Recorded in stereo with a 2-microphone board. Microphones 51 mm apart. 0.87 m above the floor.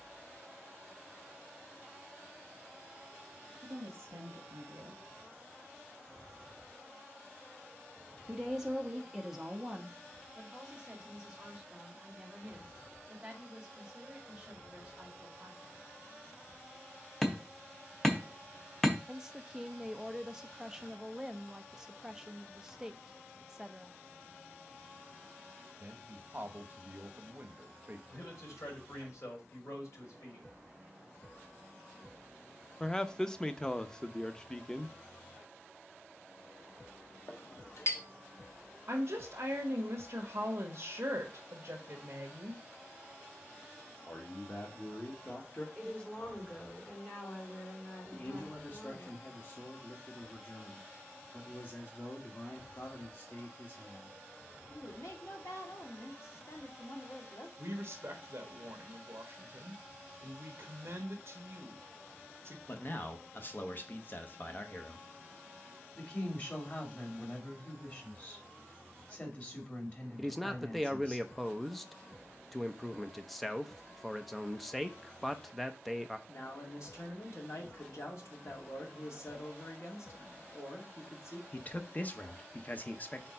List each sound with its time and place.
3.6 s a woman speaking: 65° right (ahead or behind), 1.2 m
8.3 s a woman speaking: 10° right (ahead or behind), 1.2 m
10.3 s a woman speaking: 20° right (ahead or behind), 1.9 m
17.2 s hammering: 10° left (ahead or behind), 1.1 m
19.1 s a woman speaking: 10° right (ahead or behind), 0.5 m
25.8 s a man speaking: 40° right (ahead or behind), 0.7 m
28.1 s a man speaking: 75° left (ahead or behind), 3 m
32.8 s a man speaking: 15° left (ahead or behind), 0.5 m
37.3 s a clink: 70° left (ahead or behind), 1.1 m
38.9 s a woman speaking: 55° right (ahead or behind), 1.2 m
44.1 s a man speaking: 45° left (ahead or behind), 1.5 m
45.8 s a woman speaking: 20° left (ahead or behind), 3 m
48.1 s a man speaking: 50° left (ahead or behind), 1.2 m
54.7 s a woman speaking: 75° left (ahead or behind), 1.7 m
57.6 s a man speaking: 50° right (ahead or behind), 1.2 m
62.7 s a man speaking: 45° left (ahead or behind), 1.0 m
65.9 s a woman speaking: 40° left (ahead or behind), 2 m
70.2 s a man speaking: 5° left (ahead or behind), 0.6 m
76.3 s a man speaking: 75° left (ahead or behind), 2 m
81.5 s a man speaking: 35° left (ahead or behind), 0.7 m